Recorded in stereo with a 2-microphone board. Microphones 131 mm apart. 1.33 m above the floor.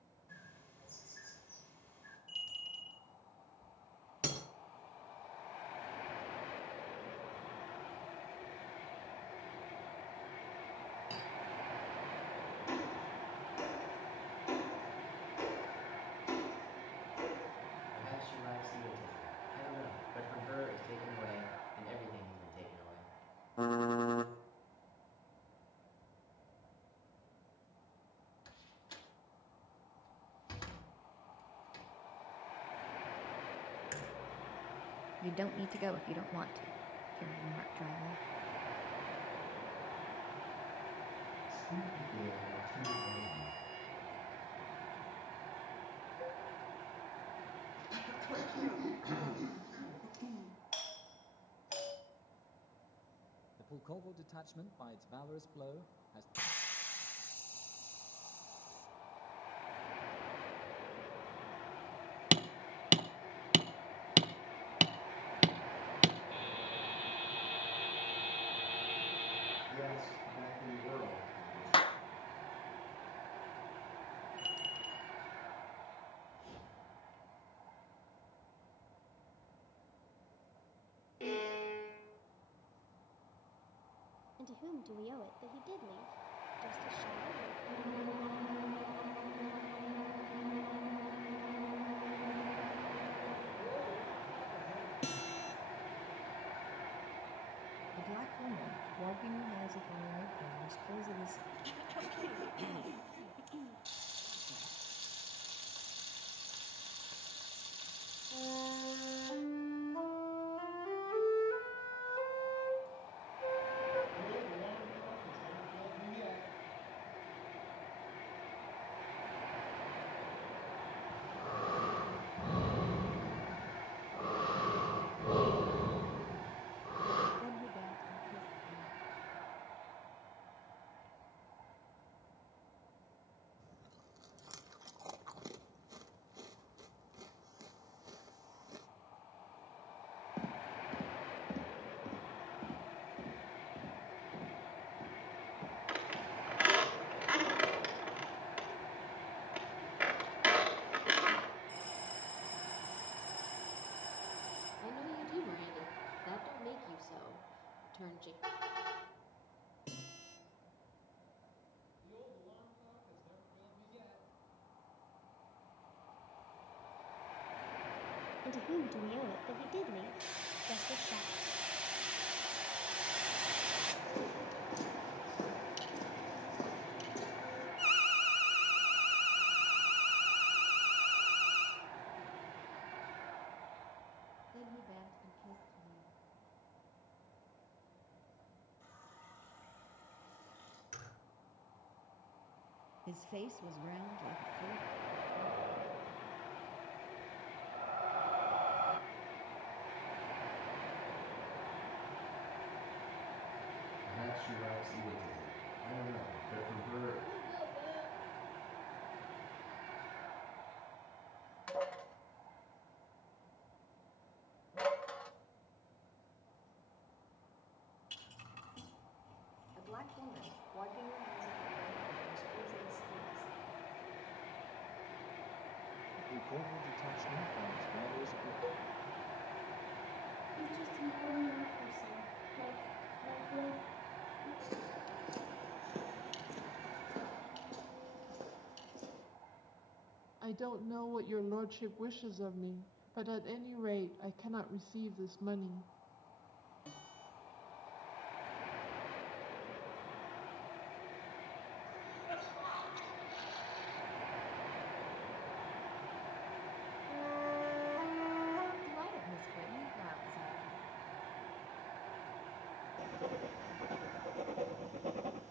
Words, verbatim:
I bet she likes you a different. I don't know, but from her is taken away, and everything has been taken away. You don't need to go if you don't want to, Carrie remarked dryly. Some people are too noisy. The Pulkovo detachment, by its valorous blow, has... Yes, back when you were all three. And to whom do we owe it that he did leave? Just his shadow, or... Whoa, how far ahead of... A black woman, wiping her hands and following her prayers, calls it his... Oh, go on now, because they haven't fed me yet. Then he bent and kissed Anne. I know you do, Mirandy. That don't make you so, returned Jane. The old alarm clock has never failed me yet. And to whom do we owe it that he did leave? Just his shadow. Then he bent and kissed Anne. His face was round like a full... Perhaps she likes egotism. I don't know, but from her... Who's up, man? A black woman, wiping her hands and following her prayers, pulls at his heels. The Pulkovo detachment, by its valorous blow... He's just an ordinary person, like, like, well... I don't know what your lordship wishes of me, but at any rate, I cannot receive this money. Delighted, Miss Britton, Blount said.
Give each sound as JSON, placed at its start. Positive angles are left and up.
{"t": 0.3, "sound": "a bird", "side_deg": 15, "distance_m": 3.5}
{"t": 2.3, "sound": "a bell", "side_deg": -5, "distance_m": 2.5}
{"t": 4.2, "sound": "breaking glass", "side_deg": -80, "distance_m": 2.5}
{"t": 11.1, "sound": "a clink", "side_deg": 55, "distance_m": 8.0}
{"t": 12.7, "sound": "ticking", "side_deg": 20, "distance_m": 1.5}
{"t": 17.9, "sound": "a man speaking", "side_deg": 10, "distance_m": 6.0}
{"t": 23.6, "sound": "typing on a keyboard", "side_deg": 35, "distance_m": 0.8}
{"t": 28.4, "sound": "a door slam", "side_deg": 35, "distance_m": 2.0}
{"t": 33.9, "sound": "a crack", "side_deg": 75, "distance_m": 3.0}
{"t": 35.2, "sound": "a woman speaking", "side_deg": -10, "distance_m": 0.7}
{"t": 41.5, "sound": "a man speaking", "side_deg": 75, "distance_m": 5.0}
{"t": 42.8, "sound": "a bell", "side_deg": 60, "distance_m": 2.5}
{"t": 46.2, "sound": "a cowbell", "side_deg": 55, "distance_m": 4.5}
{"t": 47.8, "sound": "throat clearing", "side_deg": -30, "distance_m": 3.0}
{"t": 50.7, "sound": "a doorbell", "side_deg": 70, "distance_m": 3.5}
{"t": 53.6, "sound": "a man speaking", "side_deg": 25, "distance_m": 0.7}
{"t": 56.4, "sound": "a hiss", "side_deg": 15, "distance_m": 0.5}
{"t": 62.3, "sound": "hammering", "side_deg": -65, "distance_m": 0.5}
{"t": 66.3, "sound": "a buzzer", "side_deg": -75, "distance_m": 5.0}
{"t": 69.7, "sound": "a man speaking", "side_deg": 25, "distance_m": 8.0}
{"t": 71.7, "sound": "a clap", "side_deg": 40, "distance_m": 0.5}
{"t": 74.4, "sound": "a bell", "side_deg": -10, "distance_m": 0.5}
{"t": 76.3, "sound": "a whoosh", "side_deg": 55, "distance_m": 6.5}
{"t": 81.2, "sound": "a violin", "side_deg": 70, "distance_m": 3.0}
{"t": 84.4, "sound": "a woman speaking", "side_deg": -35, "distance_m": 0.6}
{"t": 87.6, "sound": "a violin", "side_deg": -40, "distance_m": 6.0}
{"t": 93.6, "sound": "a woman speaking", "side_deg": 15, "distance_m": 4.0}
{"t": 95.0, "sound": "a guitar", "side_deg": 55, "distance_m": 1.1}
{"t": 98.0, "sound": "a woman speaking", "side_deg": -75, "distance_m": 0.9}
{"t": 101.5, "sound": "throat clearing", "side_deg": -50, "distance_m": 0.7}
{"t": 103.8, "sound": "frying", "side_deg": -45, "distance_m": 2.5}
{"t": 108.3, "sound": "a flute", "side_deg": 40, "distance_m": 3.0}
{"t": 114.1, "sound": "a woman speaking", "side_deg": 60, "distance_m": 6.5}
{"t": 121.1, "sound": "breathing", "side_deg": 35, "distance_m": 5.0}
{"t": 127.4, "sound": "a woman speaking", "side_deg": 20, "distance_m": 0.6}
{"t": 133.6, "sound": "chewing", "side_deg": -30, "distance_m": 0.6}
{"t": 140.4, "sound": "footsteps", "side_deg": -30, "distance_m": 2.0}
{"t": 145.9, "sound": "a squeak", "side_deg": -15, "distance_m": 2.5}
{"t": 151.7, "sound": "a bell", "side_deg": 10, "distance_m": 2.0}
{"t": 154.8, "sound": "a woman speaking", "side_deg": 35, "distance_m": 1.8}
{"t": 158.4, "sound": "a car horn", "side_deg": -30, "distance_m": 5.0}
{"t": 159.9, "sound": "a guitar", "side_deg": 75, "distance_m": 4.0}
{"t": 162.0, "sound": "a woman speaking", "side_deg": -45, "distance_m": 5.0}
{"t": 168.4, "sound": "a woman speaking", "side_deg": 55, "distance_m": 0.7}
{"t": 170.2, "sound": "hammering", "side_deg": -10, "distance_m": 1.1}
{"t": 174.0, "sound": "footsteps", "side_deg": 60, "distance_m": 4.0}
{"t": 177.8, "sound": "an alarm", "side_deg": 55, "distance_m": 1.4}
{"t": 184.5, "sound": "a woman speaking", "side_deg": -35, "distance_m": 1.5}
{"t": 188.8, "sound": "a running tap", "side_deg": 20, "distance_m": 4.0}
{"t": 190.9, "sound": "a crack", "side_deg": -85, "distance_m": 7.0}
{"t": 193.1, "sound": "a woman speaking", "side_deg": -80, "distance_m": 0.5}
{"t": 194.9, "sound": "breathing", "side_deg": -80, "distance_m": 0.7}
{"t": 204.1, "sound": "a man speaking", "side_deg": -10, "distance_m": 6.0}
{"t": 207.3, "sound": "a child speaking", "side_deg": -40, "distance_m": 1.3}
{"t": 211.7, "sound": "dishes clattering", "side_deg": 10, "distance_m": 1.0}
{"t": 218.1, "sound": "a rattle", "side_deg": -85, "distance_m": 8.5}
{"t": 219.8, "sound": "a woman speaking", "side_deg": 5, "distance_m": 3.5}
{"t": 226.2, "sound": "a man speaking", "side_deg": 25, "distance_m": 1.0}
{"t": 228.6, "sound": "a cowbell", "side_deg": -40, "distance_m": 0.7}
{"t": 230.6, "sound": "a woman speaking", "side_deg": -65, "distance_m": 3.0}
{"t": 234.6, "sound": "footsteps", "side_deg": -25, "distance_m": 1.6}
{"t": 240.4, "sound": "a woman speaking", "side_deg": -30, "distance_m": 0.8}
{"t": 246.8, "sound": "a guitar", "side_deg": 10, "distance_m": 3.0}
{"t": 251.9, "sound": "a cough", "side_deg": 40, "distance_m": 2.5}
{"t": 257.1, "sound": "a flute", "side_deg": -20, "distance_m": 1.2}
{"t": 258.8, "sound": "a woman speaking", "side_deg": -10, "distance_m": 1.2}
{"t": 263.0, "sound": "writing", "side_deg": -65, "distance_m": 1.1}